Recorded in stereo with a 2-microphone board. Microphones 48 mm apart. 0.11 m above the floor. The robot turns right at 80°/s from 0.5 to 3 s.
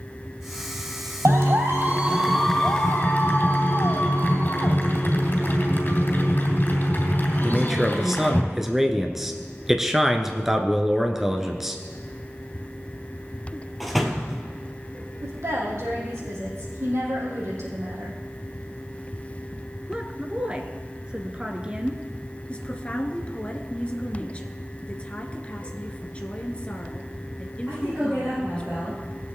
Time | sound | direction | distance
1.2 | a clap | 95° right | 3 m
7.4 | a man speaking | 10° right (ahead or behind) | 1.2 m
13.8 | a door slam | centre (ahead or behind) | 1.9 m
15.2 | a woman speaking | 75° right (ahead or behind) | 4.5 m
19.9 | a woman speaking | 20° right (ahead or behind) | 1.3 m
22.5 | a woman speaking | 25° left (ahead or behind) | 1.4 m
27.7 | a woman speaking | 20° right (ahead or behind) | 6 m